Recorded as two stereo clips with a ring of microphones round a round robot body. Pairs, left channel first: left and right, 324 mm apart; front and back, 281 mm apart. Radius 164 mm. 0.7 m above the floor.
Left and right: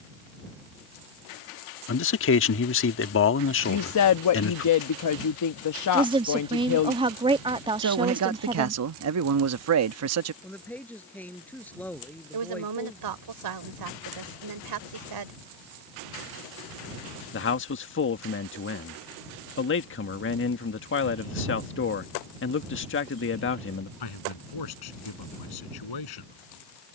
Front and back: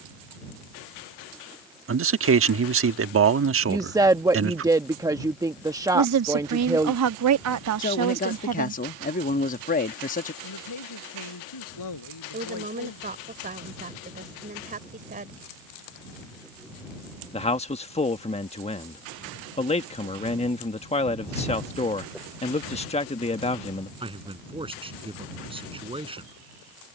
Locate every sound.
1.9 s a man speaking: 140° left
3.7 s a woman speaking: 105° left
5.9 s a woman speaking: 165° right
7.8 s a man speaking: 60° right
10.4 s a man speaking: 5° left
12.3 s a woman speaking: 115° right
17.3 s a man speaking: 60° left
24.0 s a man speaking: 110° left